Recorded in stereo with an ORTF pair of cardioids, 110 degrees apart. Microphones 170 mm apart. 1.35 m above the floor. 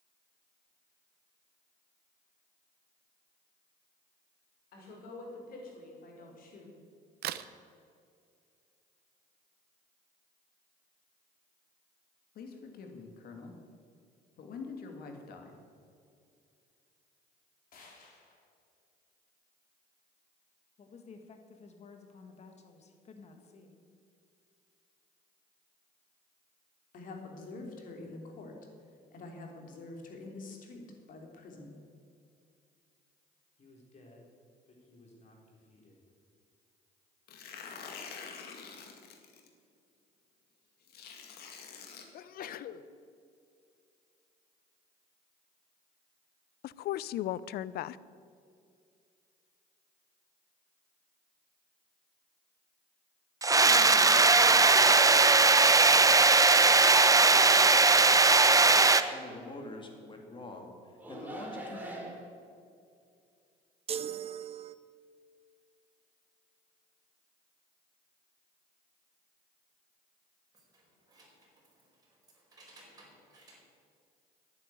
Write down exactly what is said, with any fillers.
I shall go with the pitch lead if I don't shoot. Please forgive me, Colonel, but when did your wife die? What was the effect of his words upon the bachelors? He could not see. I have observed her in the court, and I have observed her in the street by the prison. He was dead, but he was not defeated. Of course you won't turn back.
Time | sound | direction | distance
4.7 | a woman speaking | 65° left | 6 m
7.2 | a crack | 70° right | 0.7 m
12.3 | a man speaking | 65° left | 2.5 m
17.7 | a gunshot | 55° left | 3.5 m
20.8 | a woman speaking | 40° left | 1.9 m
26.9 | a woman speaking | 55° left | 3 m
33.6 | a man speaking | 45° left | 4 m
37.3 | tearing paper | 70° left | 2 m
42.1 | a sneeze | 60° left | 0.9 m
46.6 | a woman speaking | 70° left | 0.5 m
53.4 | a scream | 20° right | 1.0 m
59.1 | a man speaking | 30° left | 2.5 m
61.0 | a shout | 10° right | 4 m
63.9 | a chime | 35° right | 0.6 m
70.5 | keys jangling | 20° right | 5 m